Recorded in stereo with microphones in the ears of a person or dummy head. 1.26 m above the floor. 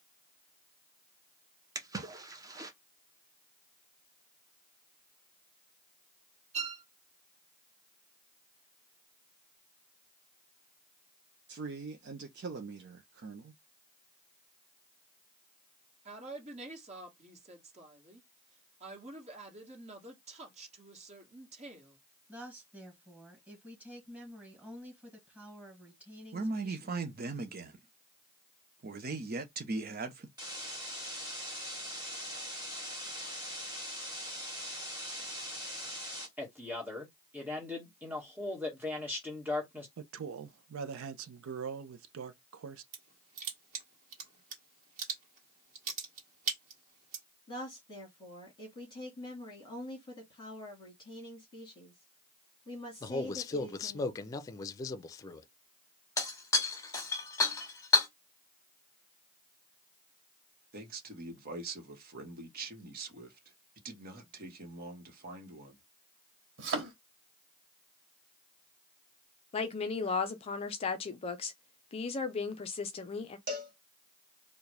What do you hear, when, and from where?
1.8 s a splash: 20° right (ahead or behind), 0.8 m
6.5 s a violin: 35° right (ahead or behind), 1.5 m
11.5 s a man speaking: 50° right (ahead or behind), 0.6 m
16.1 s a woman speaking: 35° right (ahead or behind), 1.8 m
22.3 s a woman speaking: 5° right (ahead or behind), 2 m
26.3 s a man speaking: 45° right (ahead or behind), 0.7 m
30.4 s a hiss: 20° right (ahead or behind), 1.8 m
36.4 s a man speaking: 5° right (ahead or behind), 1.8 m
40.0 s a man speaking: 70° right (ahead or behind), 0.5 m
42.9 s crushing: 45° right (ahead or behind), 1.5 m
47.5 s a woman speaking: 25° left (ahead or behind), 2 m
53.0 s a man speaking: 20° left (ahead or behind), 0.7 m
56.2 s breaking glass: 20° left (ahead or behind), 1.1 m
60.7 s a man speaking: 55° right (ahead or behind), 1.4 m
66.6 s a thud: 65° right (ahead or behind), 1.4 m
69.5 s a woman speaking: 30° left (ahead or behind), 0.6 m
73.5 s a cowbell: 45° right (ahead or behind), 1.4 m